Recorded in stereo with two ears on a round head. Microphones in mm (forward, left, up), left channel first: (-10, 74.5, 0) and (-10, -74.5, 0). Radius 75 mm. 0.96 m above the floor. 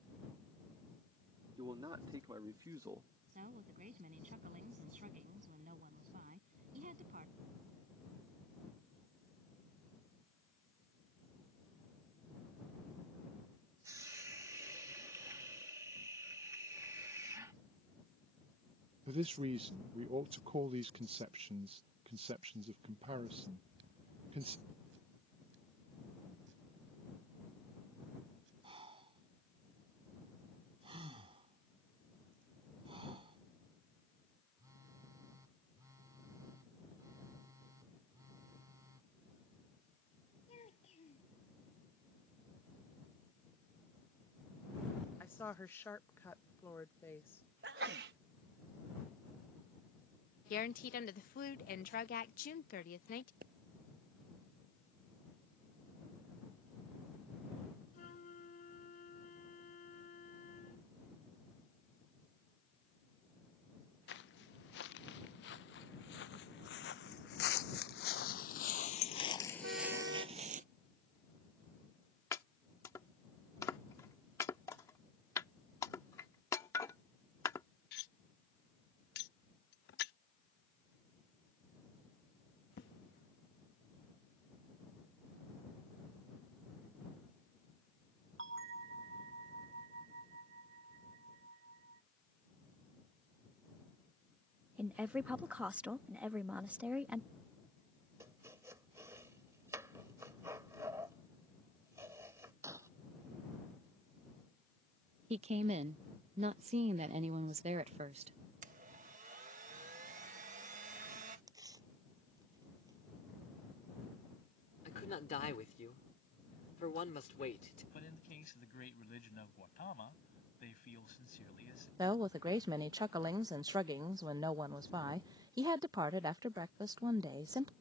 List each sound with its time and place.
1.6 s a man speaking: 25° right (ahead or behind); by 3.1 s 15° right (ahead or behind)
3.3 s a woman speaking: 50° right (ahead or behind)
13.8 s a hiss: 20° right (ahead or behind)
19.1 s a man speaking: 35° right (ahead or behind)
23.6 s chewing: 85° right
28.6 s breathing: 35° right (ahead or behind)
34.6 s a phone buzzing: 20° right (ahead or behind)
40.5 s a child speaking: 40° left (ahead or behind)
45.2 s a woman speaking: 15° left (ahead or behind)
47.6 s a sneeze: 65° right (ahead or behind)
50.5 s a woman speaking: 55° left (ahead or behind)
53.4 s a pop: 60° right (ahead or behind)
57.9 s a flute: 45° left (ahead or behind)
64.1 s footsteps: 80° left; by 70.6 s 50° right (ahead or behind)
69.6 s a car horn: 75° right (ahead or behind)
72.3 s chopping: 20° left (ahead or behind)
77.9 s cutlery clinking: 70° left (ahead or behind)
82.8 s an explosion: 65° left (ahead or behind)
88.4 s a bell: 85° right
94.8 s a woman speaking: 10° right (ahead or behind)
98.2 s chopping: 15° right (ahead or behind)
102.6 s breaking glass: 20° right (ahead or behind)
105.3 s a woman speaking: 40° right (ahead or behind)
108.6 s a blender: 50° right (ahead or behind)
111.5 s tearing paper: 25° right (ahead or behind)
114.8 s a man speaking: 45° left (ahead or behind)
117.9 s a man speaking: 55° left (ahead or behind)
122.0 s a woman speaking: 20° right (ahead or behind)